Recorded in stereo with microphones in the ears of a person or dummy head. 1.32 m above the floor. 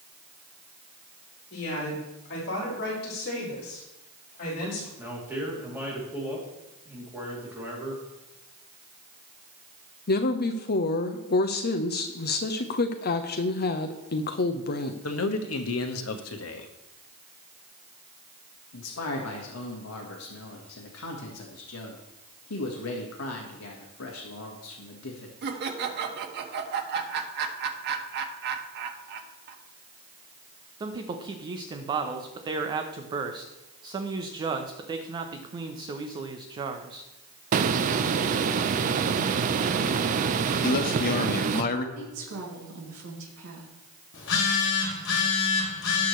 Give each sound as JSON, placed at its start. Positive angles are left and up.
{"t": 1.5, "sound": "a woman speaking", "side_deg": 60, "distance_m": 4.5}
{"t": 5.0, "sound": "a man speaking", "side_deg": -10, "distance_m": 3.0}
{"t": 10.1, "sound": "a woman speaking", "side_deg": 50, "distance_m": 0.9}
{"t": 15.0, "sound": "a man speaking", "side_deg": 85, "distance_m": 1.4}
{"t": 18.7, "sound": "a man speaking", "side_deg": 75, "distance_m": 1.6}
{"t": 25.4, "sound": "laughter", "side_deg": -55, "distance_m": 1.6}
{"t": 30.8, "sound": "a man speaking", "side_deg": -30, "distance_m": 0.8}
{"t": 37.5, "sound": "a hiss", "side_deg": -40, "distance_m": 0.6}
{"t": 40.6, "sound": "a man speaking", "side_deg": 55, "distance_m": 1.1}
{"t": 42.0, "sound": "a woman speaking", "side_deg": -70, "distance_m": 2.5}
{"t": 44.1, "sound": "a phone buzzing", "side_deg": 60, "distance_m": 3.0}